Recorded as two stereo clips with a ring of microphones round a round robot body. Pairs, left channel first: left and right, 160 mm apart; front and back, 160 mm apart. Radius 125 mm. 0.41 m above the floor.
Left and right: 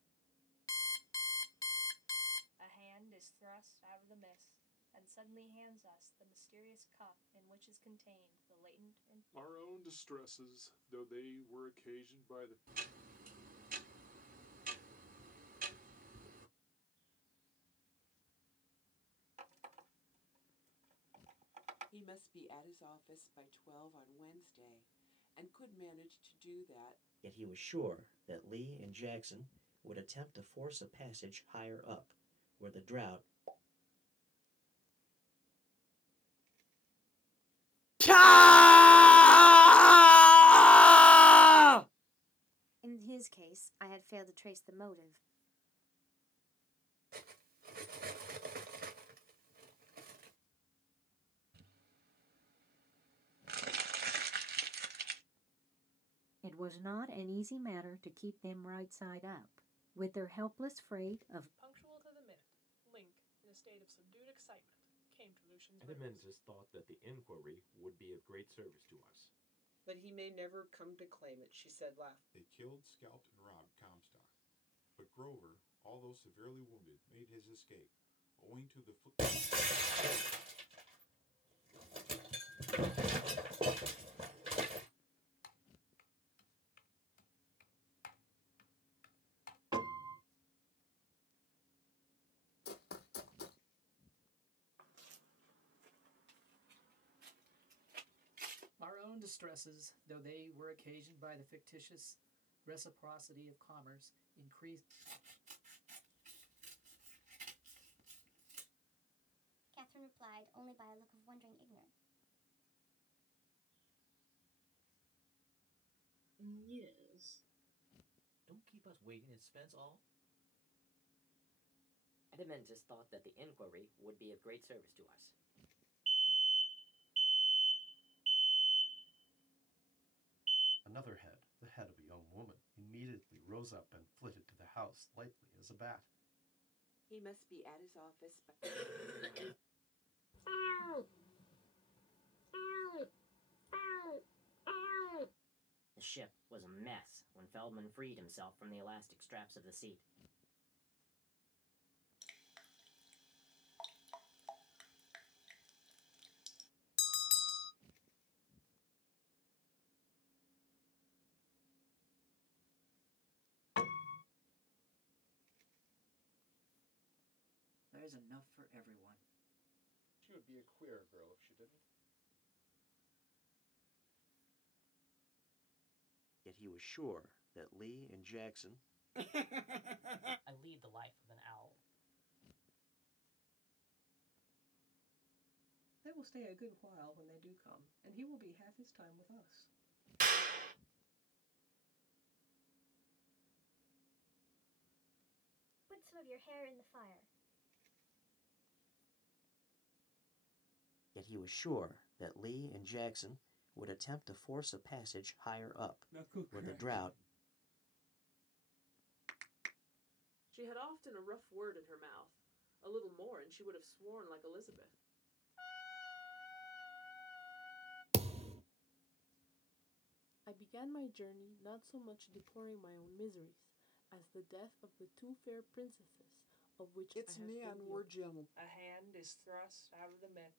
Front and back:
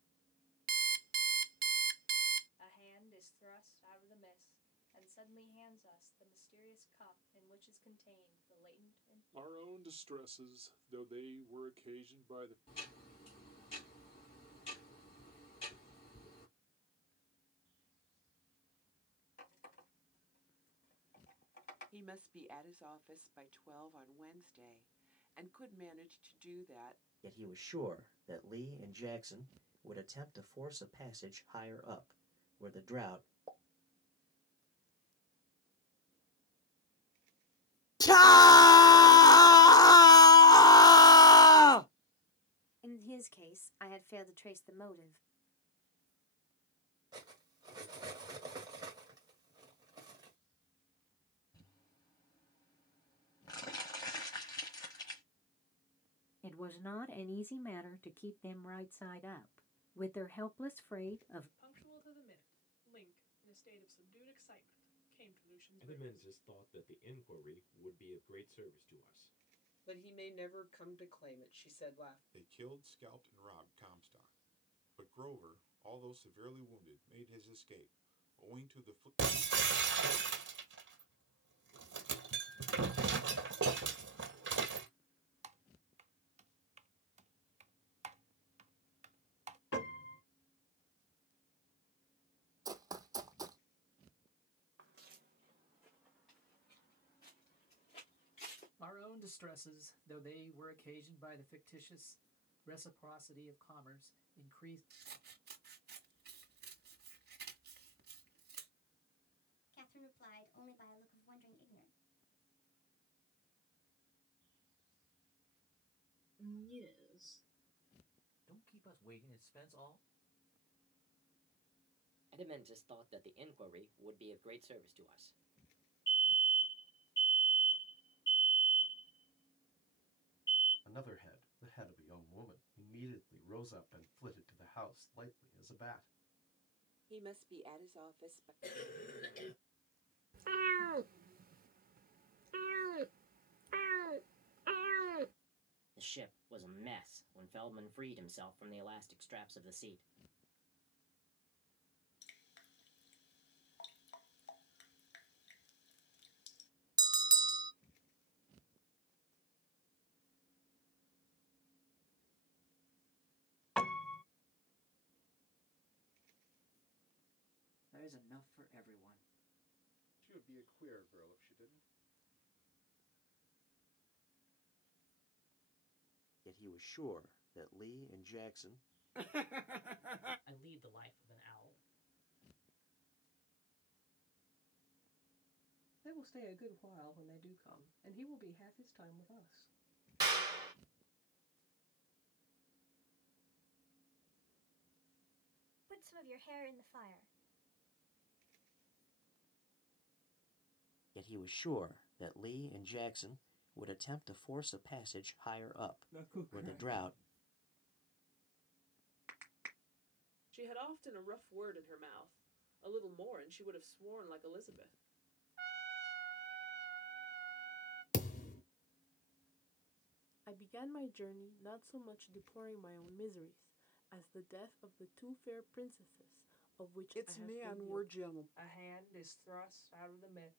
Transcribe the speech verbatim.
A hand is thrust out of the mist, and suddenly hands us the mysterious cup in which is contained the latent... Our own distresses, though they were occasioned by the... He must be at his office by twelve on Wednesday, and could manage to do that. Yet he was sure that Lee and Jackson would attempt to force a passage higher up, where the drought... In his case, I had failed to trace the motive. It was not an easy matter to keep them right side up, with their helpless freight of... Punctual to the minute, Link, in a state of subdued excitement, came to Lucian's Edmonds thought that the inquiry would be of great service to us. But he may never come to claim it, she said, laughing. They killed, scalped, and robbed Comstock. But Grover, although severely wounded, made his escape, owing to the... Fl- Our own distresses, though they were occasioned by the fictitious reciprocity of commerce, increased... Catherine replied only by a look of wondering ignorance. Yes. Don't keep us waiting in suspense all. Edmonds thought that the inquiry would be of great service to us. Another head, the head of a young woman, immediately rose up and flitted to the house, lightly as a bat. He must be at his office. But... The ship was a mess when Feldman freed himself from the elastic straps of the seat. There's enough for everyone. She would be a queer girl if she didn't. Yet he was sure that Lee and Jackson... I lead the life of an owl. They will stay a good while when they do come, and he will be half his time with us. Put some of your hair in the fire. Yet he was sure that Lee and Jackson would attempt to force a passage higher up, where the drought... She had often a rough word in her mouth. A little more, and she would have sworn like Elizabeth. I began my journey not so much deploring my own miseries, as the death of the two fair princesses, of which it's I have me and we're gentle. A hand is thrust out of the mist,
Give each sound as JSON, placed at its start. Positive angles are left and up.
{"t": 0.7, "sound": "an alarm clock", "azimuth_deg": 160, "distance_m": 0.8}
{"t": 2.6, "sound": "a woman speaking", "azimuth_deg": -55, "distance_m": 2.5}
{"t": 9.3, "sound": "a man speaking", "azimuth_deg": 170, "distance_m": 1.5}
{"t": 12.7, "sound": "ticking", "azimuth_deg": -65, "distance_m": 2.5}
{"t": 19.4, "sound": "a running tap", "azimuth_deg": -50, "distance_m": 2.0}
{"t": 21.9, "sound": "a woman speaking", "azimuth_deg": 105, "distance_m": 1.3}
{"t": 27.2, "sound": "a man speaking", "azimuth_deg": -120, "distance_m": 1.5}
{"t": 33.5, "sound": "a pop", "azimuth_deg": -115, "distance_m": 0.9}
{"t": 38.0, "sound": "a scream", "azimuth_deg": 20, "distance_m": 0.8}
{"t": 42.8, "sound": "a woman speaking", "azimuth_deg": -50, "distance_m": 0.9}
{"t": 47.1, "sound": "cutlery clinking", "azimuth_deg": -110, "distance_m": 1.4}
{"t": 51.5, "sound": "crumpling", "azimuth_deg": -70, "distance_m": 1.1}
{"t": 56.4, "sound": "a woman speaking", "azimuth_deg": -55, "distance_m": 0.7}
{"t": 61.6, "sound": "a woman speaking", "azimuth_deg": -40, "distance_m": 2.5}
{"t": 65.8, "sound": "a man speaking", "azimuth_deg": -15, "distance_m": 1.7}
{"t": 69.9, "sound": "a woman speaking", "azimuth_deg": -50, "distance_m": 2.5}
{"t": 72.3, "sound": "a man speaking", "azimuth_deg": 135, "distance_m": 1.6}
{"t": 79.2, "sound": "breaking glass", "azimuth_deg": -160, "distance_m": 1.8}
{"t": 85.4, "sound": "typing on a keyboard", "azimuth_deg": 130, "distance_m": 0.8}
{"t": 89.7, "sound": "a piano", "azimuth_deg": -25, "distance_m": 2.0}
{"t": 92.7, "sound": "running footsteps", "azimuth_deg": 115, "distance_m": 0.7}
{"t": 94.8, "sound": "footsteps", "azimuth_deg": -135, "distance_m": 1.0}
{"t": 98.8, "sound": "a man speaking", "azimuth_deg": -80, "distance_m": 3.0}
{"t": 104.9, "sound": "scissors", "azimuth_deg": -145, "distance_m": 1.6}
{"t": 109.7, "sound": "a woman speaking", "azimuth_deg": -30, "distance_m": 3.0}
{"t": 116.4, "sound": "a woman speaking", "azimuth_deg": -90, "distance_m": 1.4}
{"t": 118.5, "sound": "a man speaking", "azimuth_deg": -75, "distance_m": 1.7}
{"t": 122.3, "sound": "a man speaking", "azimuth_deg": -160, "distance_m": 1.5}
{"t": 126.1, "sound": "a fire alarm", "azimuth_deg": -70, "distance_m": 3.5}
{"t": 130.8, "sound": "a man speaking", "azimuth_deg": -65, "distance_m": 3.0}
{"t": 137.1, "sound": "a woman speaking", "azimuth_deg": 170, "distance_m": 1.5}
{"t": 138.6, "sound": "a cough", "azimuth_deg": -10, "distance_m": 1.7}
{"t": 140.3, "sound": "a cat meowing", "azimuth_deg": 150, "distance_m": 0.5}
{"t": 146.0, "sound": "a man speaking", "azimuth_deg": -160, "distance_m": 1.4}
{"t": 152.2, "sound": "dripping", "azimuth_deg": -5, "distance_m": 0.9}
{"t": 157.0, "sound": "a bell", "azimuth_deg": 110, "distance_m": 0.5}
{"t": 163.8, "sound": "a piano", "azimuth_deg": 85, "distance_m": 0.7}
{"t": 167.9, "sound": "a man speaking", "azimuth_deg": -75, "distance_m": 2.5}
{"t": 170.2, "sound": "a man speaking", "azimuth_deg": -45, "distance_m": 2.5}
{"t": 176.4, "sound": "a man speaking", "azimuth_deg": 10, "distance_m": 0.7}
{"t": 179.2, "sound": "laughter", "azimuth_deg": -105, "distance_m": 1.2}
{"t": 180.5, "sound": "a man speaking", "azimuth_deg": -30, "distance_m": 2.5}
{"t": 186.0, "sound": "a woman speaking", "azimuth_deg": -75, "distance_m": 2.5}
{"t": 190.2, "sound": "a clap", "azimuth_deg": -115, "distance_m": 1.7}
{"t": 195.9, "sound": "a woman speaking", "azimuth_deg": -170, "distance_m": 1.7}
{"t": 201.2, "sound": "a man speaking", "azimuth_deg": 40, "distance_m": 1.0}
{"t": 206.1, "sound": "a crack", "azimuth_deg": -100, "distance_m": 1.4}
{"t": 210.5, "sound": "a woman speaking", "azimuth_deg": -155, "distance_m": 1.9}
{"t": 215.6, "sound": "a trumpet", "azimuth_deg": 180, "distance_m": 1.1}
{"t": 218.1, "sound": "a thud", "azimuth_deg": -40, "distance_m": 0.9}
{"t": 220.5, "sound": "a woman speaking", "azimuth_deg": 60, "distance_m": 0.8}
{"t": 227.2, "sound": "a woman speaking", "azimuth_deg": 65, "distance_m": 0.9}
{"t": 228.6, "sound": "a woman speaking", "azimuth_deg": -75, "distance_m": 2.5}